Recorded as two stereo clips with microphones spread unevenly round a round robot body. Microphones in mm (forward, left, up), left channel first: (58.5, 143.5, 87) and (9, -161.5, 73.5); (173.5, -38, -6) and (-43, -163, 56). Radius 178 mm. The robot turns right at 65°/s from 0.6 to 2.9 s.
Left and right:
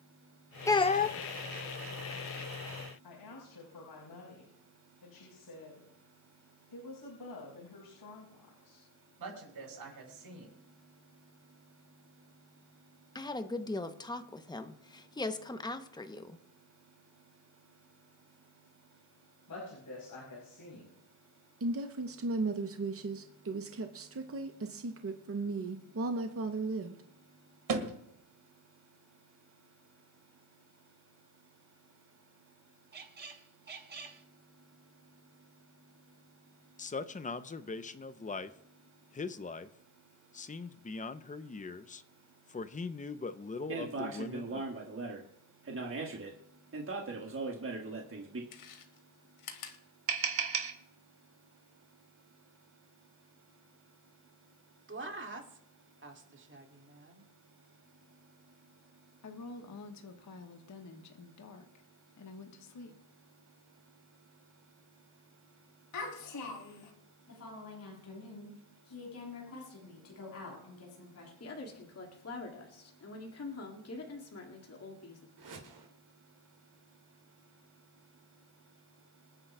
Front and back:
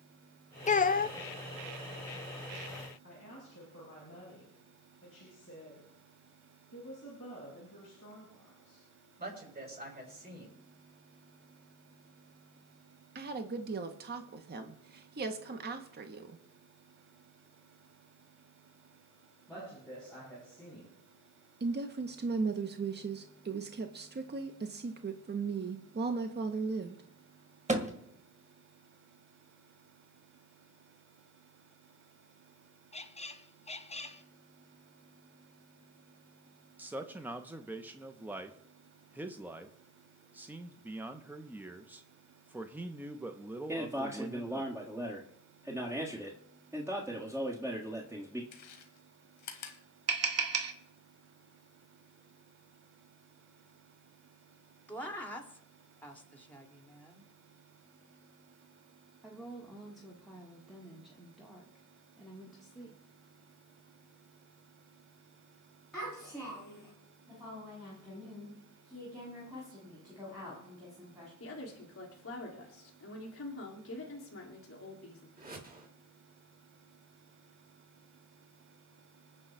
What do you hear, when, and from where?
0.7 s a child speaking: straight ahead, 0.5 m; by 1.2 s 30° left, 0.5 m
3.0 s a woman speaking: 85° left, 6.5 m
9.2 s a woman speaking: 95° right, 6.5 m
13.2 s a woman speaking: 155° left, 0.8 m
19.5 s a woman speaking: 115° left, 6 m
21.6 s a woman speaking: 100° right, 0.9 m
27.7 s a thud: 85° right, 2.0 m
32.9 s a squeak: 40° right, 1.2 m
36.8 s a man speaking: 100° left, 0.7 m
43.7 s a man speaking: 60° right, 1.6 m
48.5 s chewing: 55° left, 1.6 m
50.1 s tapping: 130° right, 1.6 m
54.9 s a woman speaking: 50° right, 2.5 m
59.2 s a woman speaking: 115° left, 1.4 m
65.9 s a child speaking: 120° left, 3.5 m
67.3 s a woman speaking: 125° left, 6.5 m
71.4 s a woman speaking: 45° left, 2 m
75.4 s a whoosh: 90° right, 3.5 m